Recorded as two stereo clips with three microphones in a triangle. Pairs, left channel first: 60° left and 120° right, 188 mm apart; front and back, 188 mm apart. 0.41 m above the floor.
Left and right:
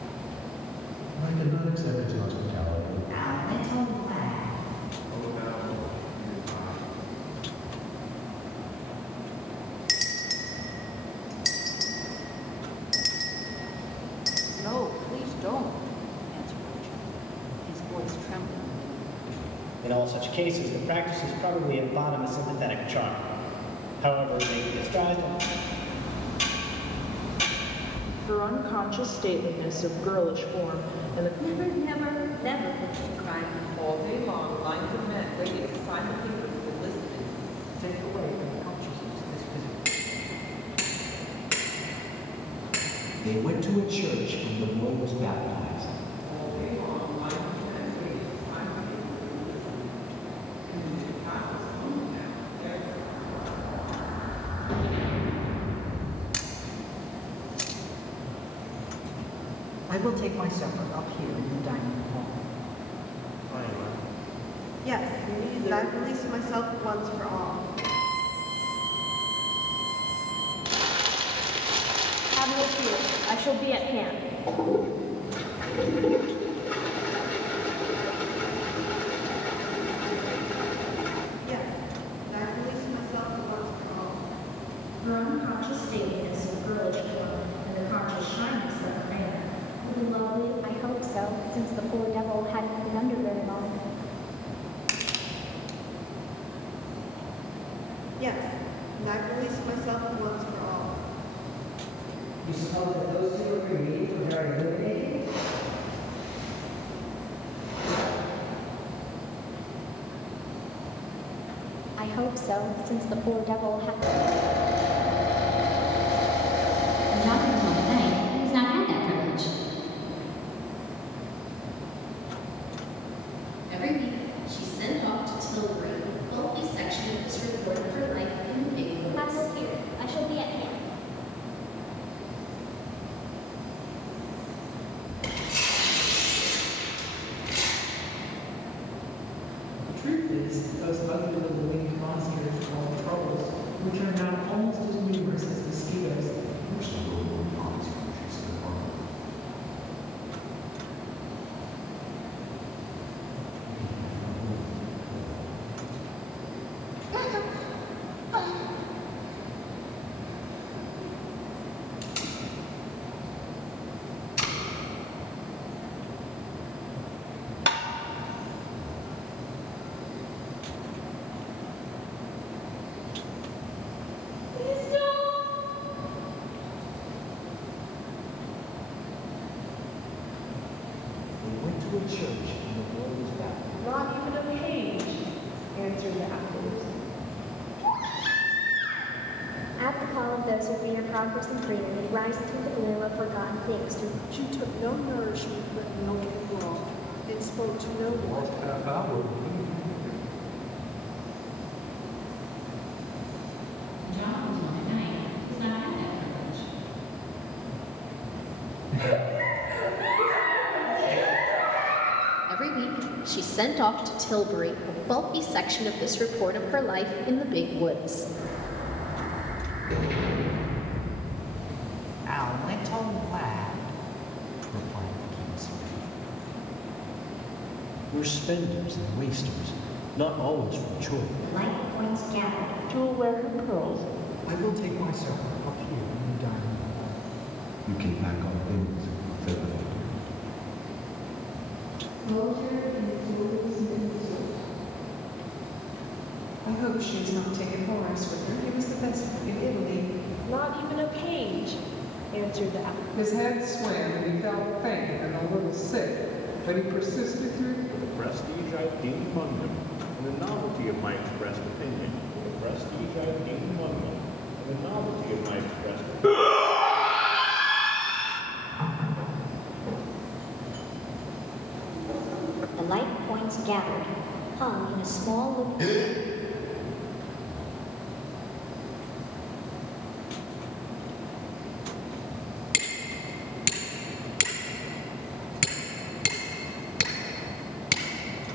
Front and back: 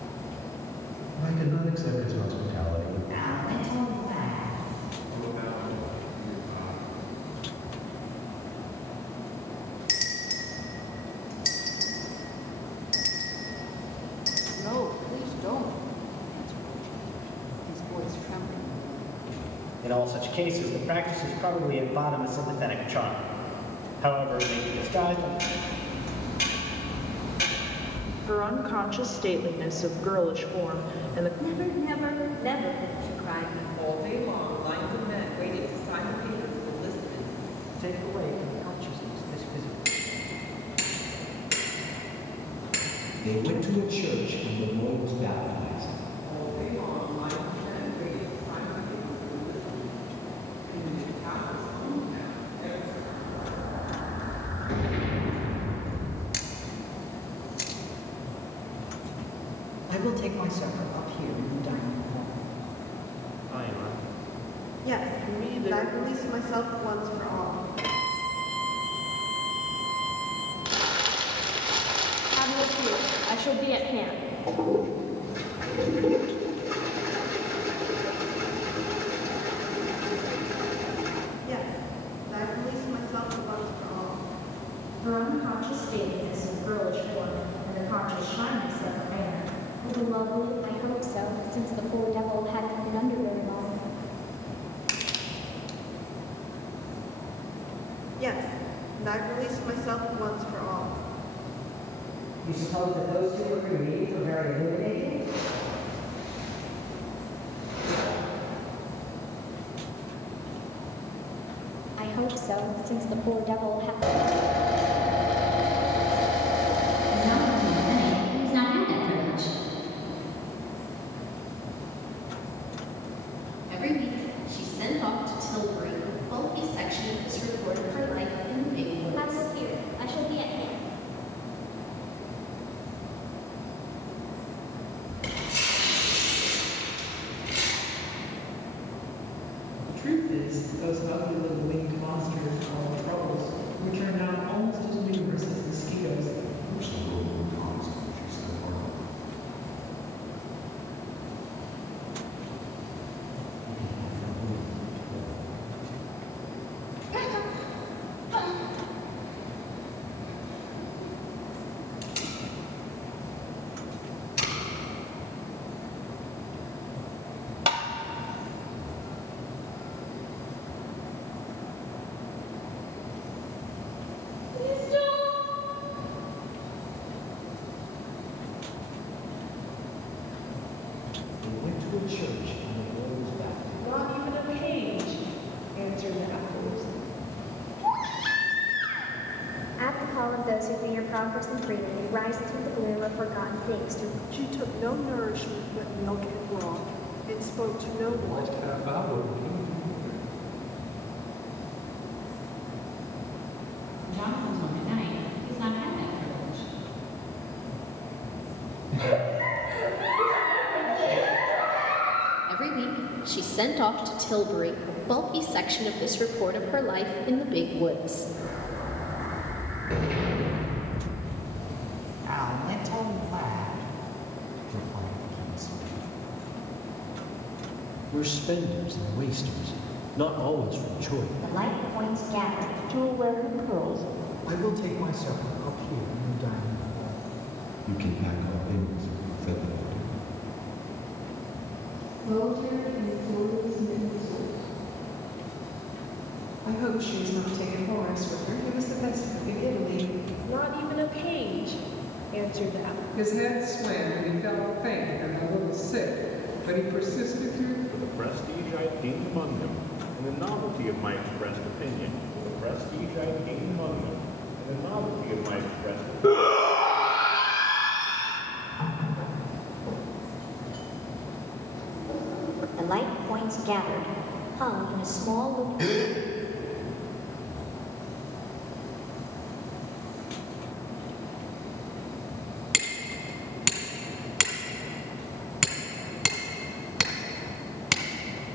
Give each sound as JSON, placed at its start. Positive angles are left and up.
{"t": 1.2, "sound": "a man speaking", "azimuth_deg": -65, "distance_m": 2.5}
{"t": 3.1, "sound": "a man speaking", "azimuth_deg": 30, "distance_m": 3.5}
{"t": 5.1, "sound": "a man speaking", "azimuth_deg": 15, "distance_m": 3.5}
{"t": 9.9, "sound": "a bell", "azimuth_deg": -30, "distance_m": 1.2}
{"t": 14.5, "sound": "a woman speaking", "azimuth_deg": -25, "distance_m": 0.8}
{"t": 19.8, "sound": "a man speaking", "azimuth_deg": -105, "distance_m": 1.7}
{"t": 24.3, "sound": "ticking", "azimuth_deg": 15, "distance_m": 1.9}
{"t": 28.3, "sound": "a woman speaking", "azimuth_deg": 90, "distance_m": 0.8}
{"t": 31.4, "sound": "a woman speaking", "azimuth_deg": 35, "distance_m": 1.4}
{"t": 33.8, "sound": "a woman speaking", "azimuth_deg": 0, "distance_m": 2.0}
{"t": 37.8, "sound": "a man speaking", "azimuth_deg": 100, "distance_m": 1.6}
{"t": 39.9, "sound": "hammering", "azimuth_deg": -20, "distance_m": 3.0}
{"t": 43.2, "sound": "a man speaking", "azimuth_deg": -30, "distance_m": 3.0}
{"t": 46.3, "sound": "a woman speaking", "azimuth_deg": -70, "distance_m": 2.0}
{"t": 52.9, "sound": "an explosion", "azimuth_deg": 0, "distance_m": 2.5}
{"t": 56.3, "sound": "a camera shutter", "azimuth_deg": -25, "distance_m": 0.6}
{"t": 59.9, "sound": "a man speaking", "azimuth_deg": -40, "distance_m": 1.5}
{"t": 63.5, "sound": "a man speaking", "azimuth_deg": 90, "distance_m": 1.3}
{"t": 64.8, "sound": "a woman speaking", "azimuth_deg": -30, "distance_m": 1.3}
{"t": 67.8, "sound": "a violin", "azimuth_deg": 80, "distance_m": 1.0}
{"t": 70.7, "sound": "crumpling", "azimuth_deg": -145, "distance_m": 0.5}
{"t": 72.4, "sound": "a woman speaking", "azimuth_deg": 10, "distance_m": 0.8}
{"t": 74.5, "sound": "a toilet flushing", "azimuth_deg": 125, "distance_m": 0.7}
{"t": 81.5, "sound": "a woman speaking", "azimuth_deg": -115, "distance_m": 2.5}
{"t": 85.0, "sound": "a woman speaking", "azimuth_deg": -105, "distance_m": 3.5}
{"t": 90.6, "sound": "a woman speaking", "azimuth_deg": -15, "distance_m": 1.1}
{"t": 94.9, "sound": "crushing", "azimuth_deg": -50, "distance_m": 0.7}
{"t": 98.2, "sound": "a woman speaking", "azimuth_deg": -90, "distance_m": 1.4}
{"t": 102.4, "sound": "a man speaking", "azimuth_deg": -105, "distance_m": 2.5}
{"t": 105.2, "sound": "a zipper", "azimuth_deg": -5, "distance_m": 3.0}
{"t": 112.0, "sound": "a woman speaking", "azimuth_deg": 20, "distance_m": 0.9}
{"t": 114.0, "sound": "a drill", "azimuth_deg": -95, "distance_m": 3.0}
{"t": 117.1, "sound": "a woman speaking", "azimuth_deg": -30, "distance_m": 4.0}
{"t": 123.7, "sound": "a woman speaking", "azimuth_deg": -105, "distance_m": 3.5}
{"t": 129.2, "sound": "a woman speaking", "azimuth_deg": 30, "distance_m": 1.0}
{"t": 135.1, "sound": "tearing paper", "azimuth_deg": 20, "distance_m": 3.5}
{"t": 139.9, "sound": "a woman speaking", "azimuth_deg": -50, "distance_m": 4.5}
{"t": 146.7, "sound": "a man speaking", "azimuth_deg": -50, "distance_m": 3.5}
{"t": 153.7, "sound": "a man speaking", "azimuth_deg": -105, "distance_m": 3.0}
{"t": 157.1, "sound": "a gasp", "azimuth_deg": -50, "distance_m": 0.9}
{"t": 162.0, "sound": "tape being pulled", "azimuth_deg": 30, "distance_m": 1.7}
{"t": 167.7, "sound": "tapping", "azimuth_deg": -125, "distance_m": 0.7}
{"t": 174.5, "sound": "crying", "azimuth_deg": -20, "distance_m": 3.5}
{"t": 181.4, "sound": "a man speaking", "azimuth_deg": 0, "distance_m": 0.9}
{"t": 183.8, "sound": "a woman speaking", "azimuth_deg": -15, "distance_m": 2.0}
{"t": 187.8, "sound": "a baby crying", "azimuth_deg": 85, "distance_m": 1.6}
{"t": 189.8, "sound": "a woman speaking", "azimuth_deg": -65, "distance_m": 1.1}
{"t": 194.3, "sound": "a woman speaking", "azimuth_deg": 75, "distance_m": 0.8}
{"t": 198.1, "sound": "a man speaking", "azimuth_deg": -175, "distance_m": 1.0}
{"t": 204.0, "sound": "a woman speaking", "azimuth_deg": -100, "distance_m": 4.5}
{"t": 208.9, "sound": "a giggle", "azimuth_deg": -130, "distance_m": 1.7}
{"t": 212.5, "sound": "a woman speaking", "azimuth_deg": 20, "distance_m": 0.8}
{"t": 218.4, "sound": "an explosion", "azimuth_deg": -95, "distance_m": 1.9}
{"t": 222.3, "sound": "a man speaking", "azimuth_deg": 135, "distance_m": 1.1}
{"t": 228.1, "sound": "a man speaking", "azimuth_deg": 50, "distance_m": 1.0}
{"t": 231.4, "sound": "a woman speaking", "azimuth_deg": 70, "distance_m": 1.9}
{"t": 232.9, "sound": "a woman speaking", "azimuth_deg": 135, "distance_m": 0.8}
{"t": 234.5, "sound": "a man speaking", "azimuth_deg": 60, "distance_m": 1.2}
{"t": 237.9, "sound": "a man speaking", "azimuth_deg": -35, "distance_m": 2.0}
{"t": 242.2, "sound": "a woman speaking", "azimuth_deg": -110, "distance_m": 4.0}
{"t": 246.7, "sound": "a woman speaking", "azimuth_deg": 45, "distance_m": 1.3}
{"t": 250.4, "sound": "a woman speaking", "azimuth_deg": 10, "distance_m": 1.1}
{"t": 253.2, "sound": "a woman speaking", "azimuth_deg": -10, "distance_m": 2.5}
{"t": 257.9, "sound": "a man speaking", "azimuth_deg": 55, "distance_m": 1.0}
{"t": 262.4, "sound": "a man speaking", "azimuth_deg": -110, "distance_m": 1.1}
{"t": 266.2, "sound": "a shout", "azimuth_deg": -20, "distance_m": 0.7}
{"t": 268.8, "sound": "a running tap", "azimuth_deg": -45, "distance_m": 0.5}
{"t": 272.8, "sound": "a woman speaking", "azimuth_deg": 60, "distance_m": 1.4}
{"t": 275.8, "sound": "a gasp", "azimuth_deg": 90, "distance_m": 1.4}
{"t": 282.7, "sound": "hammering", "azimuth_deg": 90, "distance_m": 1.2}